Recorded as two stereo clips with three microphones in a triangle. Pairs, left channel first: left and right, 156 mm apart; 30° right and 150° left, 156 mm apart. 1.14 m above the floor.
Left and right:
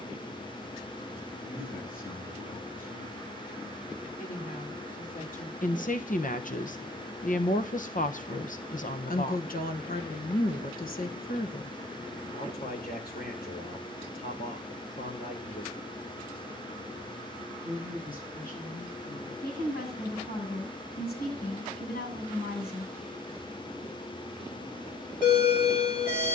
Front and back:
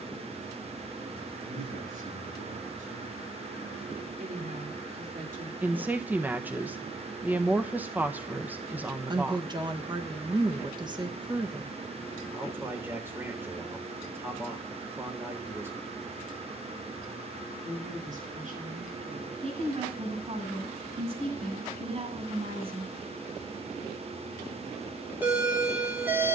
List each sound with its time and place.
1.4 s a man speaking: 120° left, 9.5 m
4.2 s a woman speaking: 125° left, 3 m
5.6 s a woman speaking: 75° left, 1.1 m
9.1 s a woman speaking: 95° left, 1.5 m
12.3 s a man speaking: 75° left, 4 m
17.6 s a woman speaking: 115° left, 9 m
19.4 s a woman speaking: 100° left, 8 m
25.2 s a doorbell: 75° left, 4.5 m